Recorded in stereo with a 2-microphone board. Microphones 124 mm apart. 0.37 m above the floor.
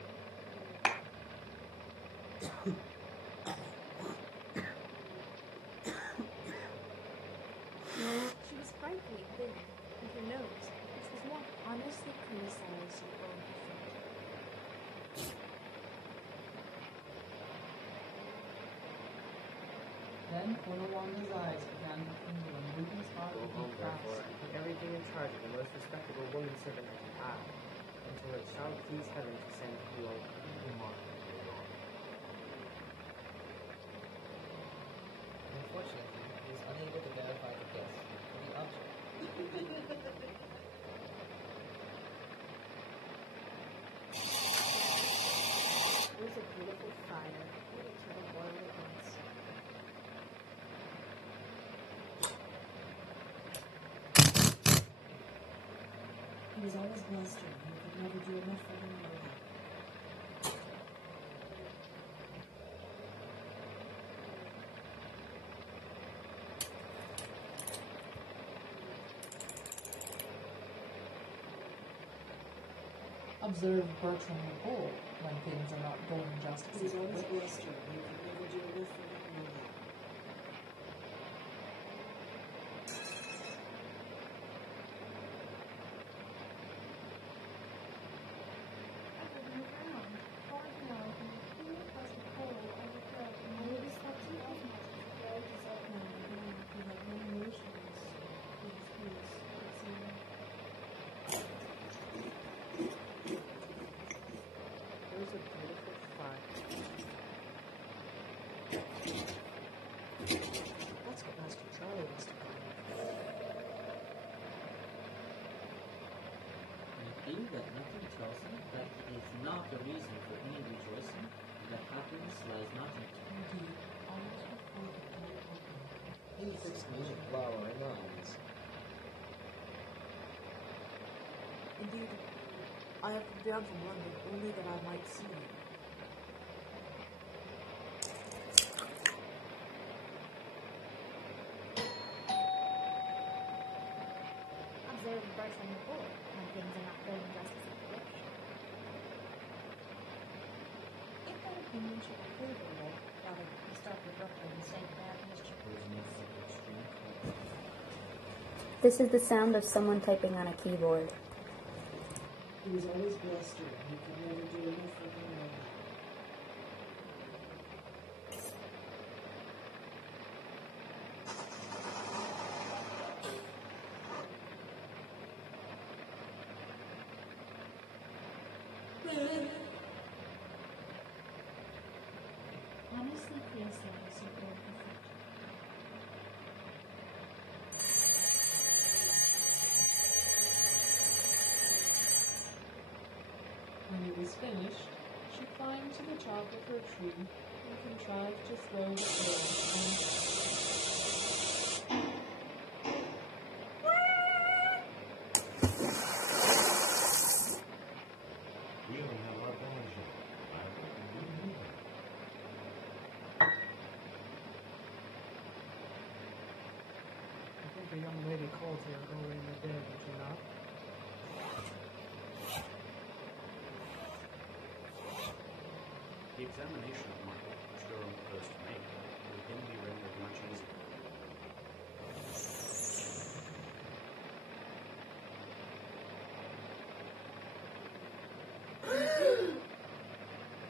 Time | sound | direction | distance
0.8 | a clap | centre (ahead or behind) | 2.5 m
2.4 | throat clearing | 10° right (ahead or behind) | 0.9 m
8.4 | a woman speaking | 15° right (ahead or behind) | 1.0 m
11.6 | a woman speaking | 30° left (ahead or behind) | 1.0 m
15.2 | tearing paper | 45° left (ahead or behind) | 5 m
20.3 | a woman speaking | 30° right (ahead or behind) | 3 m
23.3 | a man speaking | 25° left (ahead or behind) | 0.9 m
30.3 | a man speaking | 15° left (ahead or behind) | 3 m
35.5 | a man speaking | 50° right (ahead or behind) | 2 m
39.2 | laughter | 25° left (ahead or behind) | 3 m
44.1 | sawing | 65° left (ahead or behind) | 1.3 m
46.2 | a woman speaking | 25° right (ahead or behind) | 1.3 m
52.2 | a sliding door | 80° left | 3 m
54.1 | a drill | centre (ahead or behind) | 0.6 m
56.5 | a woman speaking | 55° left (ahead or behind) | 2.5 m
60.4 | breaking glass | 30° left (ahead or behind) | 3.5 m
66.6 | a camera shutter | 40° right (ahead or behind) | 1.7 m
73.4 | a woman speaking | 40° right (ahead or behind) | 2 m
76.7 | a woman speaking | 55° left (ahead or behind) | 3 m
82.9 | dishes clattering | 20° right (ahead or behind) | 1.7 m
89.2 | a woman speaking | 25° left (ahead or behind) | 2 m
93.6 | a woman speaking | 70° left (ahead or behind) | 4 m
95.9 | a woman speaking | 10° right (ahead or behind) | 3 m
101.3 | chewing | 75° right (ahead or behind) | 1.8 m
105.1 | a woman speaking | 25° left (ahead or behind) | 0.9 m
106.5 | a rattle | 60° left (ahead or behind) | 4.5 m
111.0 | a woman speaking | 35° right (ahead or behind) | 1.0 m
112.9 | an explosion | 45° left (ahead or behind) | 2 m
117.0 | a man speaking | 45° left (ahead or behind) | 4 m
123.3 | a woman speaking | 40° left (ahead or behind) | 3.5 m
126.4 | a man speaking | 40° left (ahead or behind) | 1.1 m
131.8 | a woman speaking | 25° left (ahead or behind) | 1.1 m
138.0 | a crack | 25° right (ahead or behind) | 0.6 m
141.8 | a doorbell | 55° left (ahead or behind) | 3 m
144.9 | a woman speaking | 15° right (ahead or behind) | 1.1 m
151.3 | a woman speaking | 40° left (ahead or behind) | 1.8 m
153.7 | a woman speaking | 10° right (ahead or behind) | 2.0 m
155.6 | a man speaking | 15° left (ahead or behind) | 1.6 m
157.2 | typing on a keyboard | 20° left (ahead or behind) | 0.6 m
162.6 | a woman speaking | 45° left (ahead or behind) | 4.5 m
168.3 | cutlery clinking | 70° left (ahead or behind) | 4 m
171.3 | sawing | 35° left (ahead or behind) | 3 m
173.2 | a snare drum | 45° left (ahead or behind) | 4.5 m
179.0 | singing | 45° left (ahead or behind) | 5 m
182.9 | a woman speaking | 65° left (ahead or behind) | 4.5 m
187.7 | a fire alarm | 15° left (ahead or behind) | 1.9 m
193.9 | a woman speaking | 55° left (ahead or behind) | 2.5 m
199.0 | a hiss | 55° right (ahead or behind) | 2 m
201.9 | ticking | 60° left (ahead or behind) | 2.5 m
203.8 | singing | 55° left (ahead or behind) | 2 m
205.3 | a splash | 25° right (ahead or behind) | 0.5 m
208.9 | a man speaking | 65° left (ahead or behind) | 3 m
213.4 | a piano | 35° right (ahead or behind) | 0.9 m
217.6 | a woman speaking | 15° right (ahead or behind) | 0.8 m
221.2 | a zipper | 70° left (ahead or behind) | 3 m
226.3 | a man speaking | 5° right (ahead or behind) | 1.3 m
231.9 | a squeak | 60° left (ahead or behind) | 2.5 m
238.8 | breathing | 15° left (ahead or behind) | 0.8 m